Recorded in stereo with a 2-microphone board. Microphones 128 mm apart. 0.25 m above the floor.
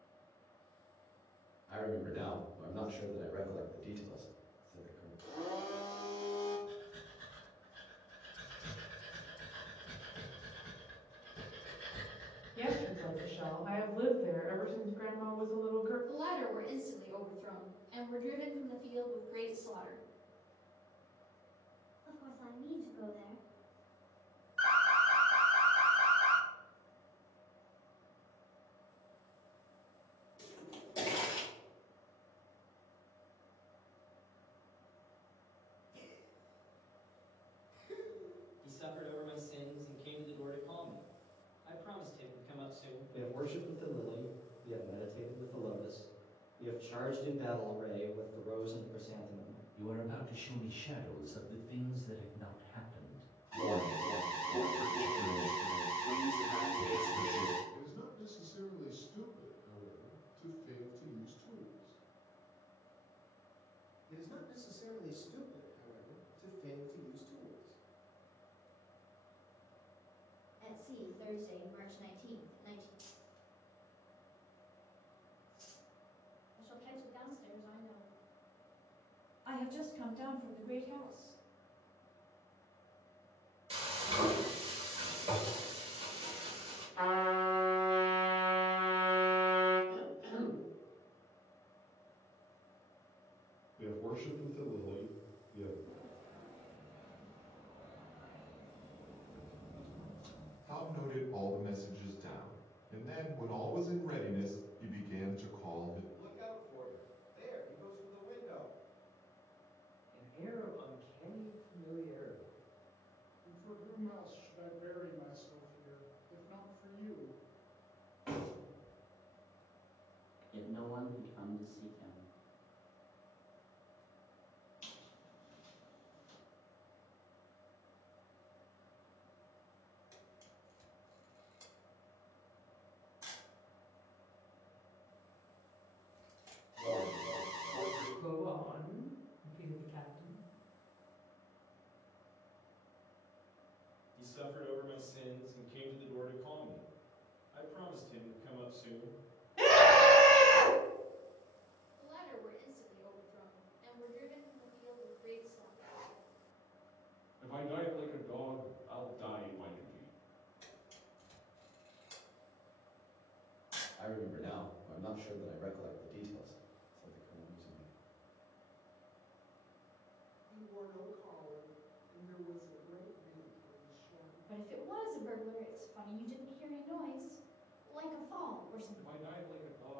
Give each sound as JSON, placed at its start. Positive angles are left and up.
{"t": 1.7, "sound": "a man speaking", "side_deg": 5, "distance_m": 1.9}
{"t": 5.2, "sound": "a blender", "side_deg": 30, "distance_m": 0.9}
{"t": 6.7, "sound": "breathing", "side_deg": 20, "distance_m": 2.0}
{"t": 12.6, "sound": "a woman speaking", "side_deg": 15, "distance_m": 0.9}
{"t": 16.1, "sound": "a woman speaking", "side_deg": -40, "distance_m": 1.1}
{"t": 22.1, "sound": "a woman speaking", "side_deg": -15, "distance_m": 1.0}
{"t": 24.6, "sound": "an alarm", "side_deg": -5, "distance_m": 0.8}
{"t": 30.4, "sound": "a pop", "side_deg": 35, "distance_m": 1.4}
{"t": 35.9, "sound": "a gasp", "side_deg": 30, "distance_m": 1.3}
{"t": 38.6, "sound": "a man speaking", "side_deg": 35, "distance_m": 1.3}
{"t": 43.1, "sound": "a man speaking", "side_deg": 40, "distance_m": 1.3}
{"t": 49.8, "sound": "a man speaking", "side_deg": 25, "distance_m": 1.4}
{"t": 53.5, "sound": "an alarm", "side_deg": 20, "distance_m": 2.0}
{"t": 57.7, "sound": "a man speaking", "side_deg": 35, "distance_m": 1.3}
{"t": 64.1, "sound": "a man speaking", "side_deg": 50, "distance_m": 1.6}
{"t": 70.6, "sound": "a woman speaking", "side_deg": 20, "distance_m": 1.1}
{"t": 73.0, "sound": "crumpling", "side_deg": 5, "distance_m": 1.1}
{"t": 76.6, "sound": "a woman speaking", "side_deg": 0, "distance_m": 1.3}
{"t": 79.5, "sound": "a woman speaking", "side_deg": -35, "distance_m": 1.2}
{"t": 83.7, "sound": "frying", "side_deg": -45, "distance_m": 0.7}
{"t": 87.0, "sound": "a trumpet", "side_deg": 40, "distance_m": 1.6}
{"t": 89.9, "sound": "a cough", "side_deg": 15, "distance_m": 1.2}
{"t": 93.8, "sound": "a man speaking", "side_deg": 5, "distance_m": 1.6}
{"t": 95.9, "sound": "a sliding door", "side_deg": -20, "distance_m": 1.1}
{"t": 100.7, "sound": "a man speaking", "side_deg": 30, "distance_m": 1.8}
{"t": 106.1, "sound": "a man speaking", "side_deg": 20, "distance_m": 1.1}
{"t": 110.1, "sound": "a man speaking", "side_deg": 30, "distance_m": 1.2}
{"t": 113.4, "sound": "a man speaking", "side_deg": 40, "distance_m": 1.4}
{"t": 118.3, "sound": "a door slam", "side_deg": 5, "distance_m": 1.3}
{"t": 120.5, "sound": "a man speaking", "side_deg": 25, "distance_m": 1.1}
{"t": 124.8, "sound": "a squeak", "side_deg": 65, "distance_m": 0.9}
{"t": 130.1, "sound": "a camera shutter", "side_deg": -20, "distance_m": 0.9}
{"t": 136.8, "sound": "an alarm", "side_deg": -20, "distance_m": 1.5}
{"t": 138.2, "sound": "a woman speaking", "side_deg": 25, "distance_m": 1.4}
{"t": 144.2, "sound": "a man speaking", "side_deg": -20, "distance_m": 1.4}
{"t": 149.6, "sound": "a scream", "side_deg": 0, "distance_m": 1.0}
{"t": 152.0, "sound": "a woman speaking", "side_deg": 5, "distance_m": 1.1}
{"t": 155.8, "sound": "a zipper", "side_deg": 20, "distance_m": 1.4}
{"t": 157.4, "sound": "a man speaking", "side_deg": 5, "distance_m": 1.0}
{"t": 160.6, "sound": "a camera shutter", "side_deg": 50, "distance_m": 1.2}
{"t": 164.0, "sound": "a man speaking", "side_deg": 30, "distance_m": 1.8}
{"t": 170.5, "sound": "a woman speaking", "side_deg": 0, "distance_m": 1.7}
{"t": 174.5, "sound": "a woman speaking", "side_deg": 5, "distance_m": 1.0}
{"t": 179.0, "sound": "a man speaking", "side_deg": -20, "distance_m": 1.1}